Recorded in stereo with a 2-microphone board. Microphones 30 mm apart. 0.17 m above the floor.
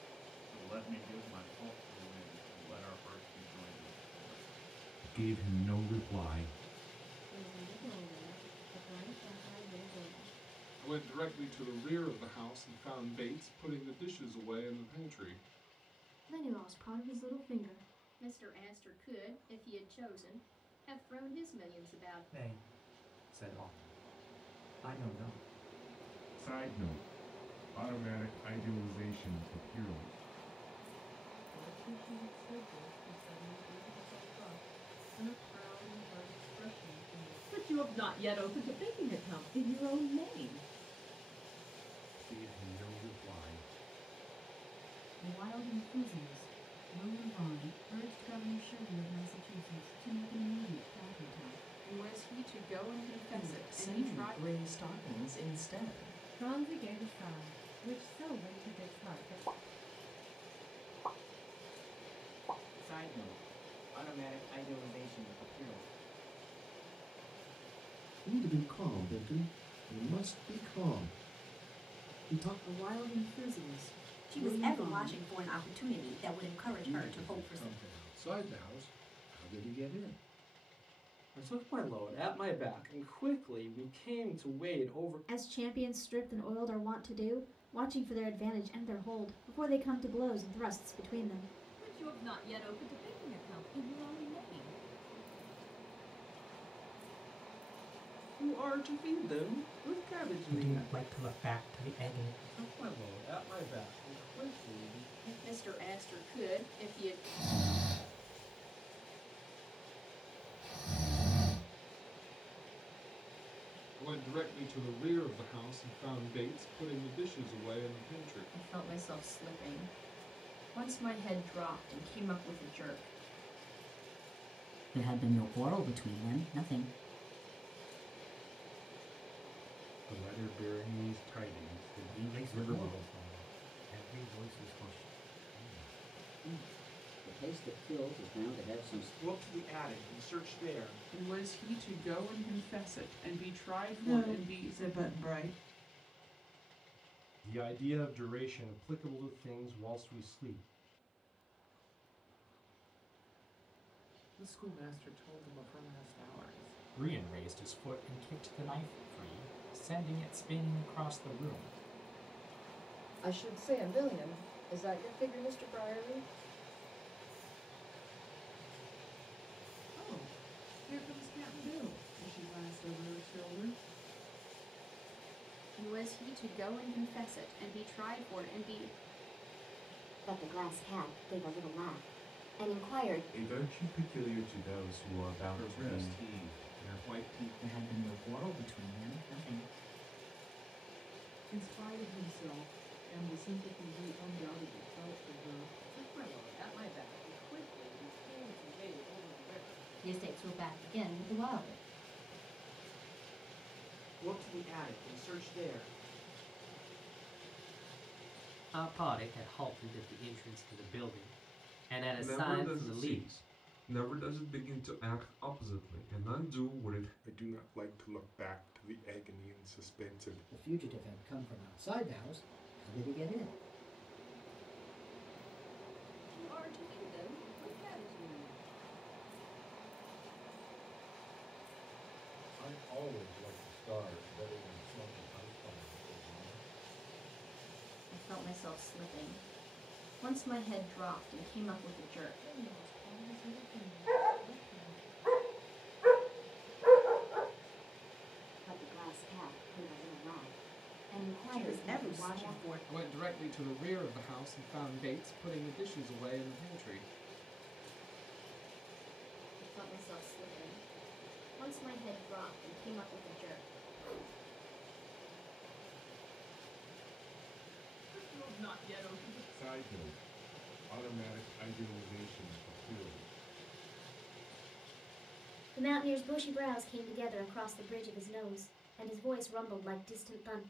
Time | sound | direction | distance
0.5 | a man speaking | 25° right (ahead or behind) | 1.5 m
5.0 | a man speaking | centre (ahead or behind) | 2.5 m
7.3 | a woman speaking | 30° right (ahead or behind) | 2.5 m
10.8 | a man speaking | 25° left (ahead or behind) | 1.3 m
16.3 | a woman speaking | 25° right (ahead or behind) | 1.7 m
18.2 | a woman speaking | 30° left (ahead or behind) | 1.6 m
22.3 | a man speaking | 35° right (ahead or behind) | 2 m
26.4 | a man speaking | 35° left (ahead or behind) | 1.7 m
31.5 | a woman speaking | 15° left (ahead or behind) | 1.9 m
37.5 | a woman speaking | 30° right (ahead or behind) | 2.5 m
42.2 | a man speaking | 25° right (ahead or behind) | 2 m
45.2 | a woman speaking | 45° left (ahead or behind) | 1.6 m
51.9 | a woman speaking | 30° right (ahead or behind) | 1.2 m
53.3 | a woman speaking | centre (ahead or behind) | 1.5 m
56.4 | a woman speaking | 40° right (ahead or behind) | 2 m
59.5 | a pop | 15° left (ahead or behind) | 1.3 m
62.8 | a man speaking | 15° right (ahead or behind) | 1.5 m
68.2 | a man speaking | 20° left (ahead or behind) | 1.5 m
72.6 | a woman speaking | centre (ahead or behind) | 1.7 m
74.3 | a woman speaking | 5° right (ahead or behind) | 1.3 m
76.7 | a man speaking | 25° right (ahead or behind) | 1.9 m
81.3 | a man speaking | centre (ahead or behind) | 1.0 m
85.3 | a woman speaking | 10° left (ahead or behind) | 1.4 m
91.8 | a woman speaking | centre (ahead or behind) | 1.0 m
98.4 | a woman speaking | 5° right (ahead or behind) | 1.2 m
100.5 | a man speaking | 10° right (ahead or behind) | 1.1 m
102.4 | a man speaking | 5° right (ahead or behind) | 2.5 m
105.4 | a woman speaking | 10° right (ahead or behind) | 1.0 m
107.2 | snoring | 30° right (ahead or behind) | 1.4 m
114.0 | a man speaking | 30° right (ahead or behind) | 2 m
118.5 | a woman speaking | 10° right (ahead or behind) | 1.7 m
124.9 | a man speaking | 10° left (ahead or behind) | 1.0 m
130.1 | a man speaking | 25° right (ahead or behind) | 1.1 m
132.1 | a man speaking | 20° right (ahead or behind) | 1.0 m
135.5 | a man speaking | 5° right (ahead or behind) | 2.5 m
137.2 | a man speaking | 30° right (ahead or behind) | 3 m
139.2 | a man speaking | 15° left (ahead or behind) | 1.2 m
141.1 | a woman speaking | 10° left (ahead or behind) | 2 m
144.0 | a woman speaking | 20° left (ahead or behind) | 1.3 m
147.4 | a man speaking | 20° right (ahead or behind) | 1.0 m
154.4 | a woman speaking | 15° right (ahead or behind) | 1.6 m
157.0 | a man speaking | 15° right (ahead or behind) | 1.0 m
163.2 | a woman speaking | 10° right (ahead or behind) | 2.5 m
170.0 | a woman speaking | 10° left (ahead or behind) | 2 m
175.8 | a woman speaking | 20° left (ahead or behind) | 1.0 m
180.3 | a woman speaking | 10° left (ahead or behind) | 1.2 m
183.3 | a man speaking | 30° left (ahead or behind) | 1.5 m
185.6 | a man speaking | 25° right (ahead or behind) | 2.5 m
187.6 | a man speaking | 20° right (ahead or behind) | 3 m
191.5 | a woman speaking | 30° right (ahead or behind) | 2.5 m
195.8 | a man speaking | 5° right (ahead or behind) | 1.7 m
200.0 | a woman speaking | 10° right (ahead or behind) | 1.5 m
204.2 | a man speaking | centre (ahead or behind) | 1.0 m
208.7 | a man speaking | 20° left (ahead or behind) | 1.1 m
212.2 | a man speaking | 40° left (ahead or behind) | 1.8 m
217.2 | a man speaking | 15° left (ahead or behind) | 1.0 m
220.5 | a man speaking | 30° right (ahead or behind) | 2 m
226.3 | a woman speaking | 25° right (ahead or behind) | 1.1 m
232.6 | a man speaking | 20° right (ahead or behind) | 2.5 m
238.1 | a woman speaking | 30° left (ahead or behind) | 1.4 m
242.4 | a woman speaking | 15° right (ahead or behind) | 3 m
244.1 | a dog barking | 45° right (ahead or behind) | 1.3 m
248.7 | a woman speaking | 25° right (ahead or behind) | 1.7 m
251.5 | a woman speaking | 10° left (ahead or behind) | 1.3 m
252.9 | a man speaking | 20° left (ahead or behind) | 1.0 m
259.6 | a woman speaking | 5° left (ahead or behind) | 1.1 m
264.0 | a whoosh | 30° left (ahead or behind) | 1.5 m
268.1 | a woman speaking | centre (ahead or behind) | 2.5 m
269.5 | a man speaking | centre (ahead or behind) | 2 m
275.8 | a woman speaking | 5° left (ahead or behind) | 1.9 m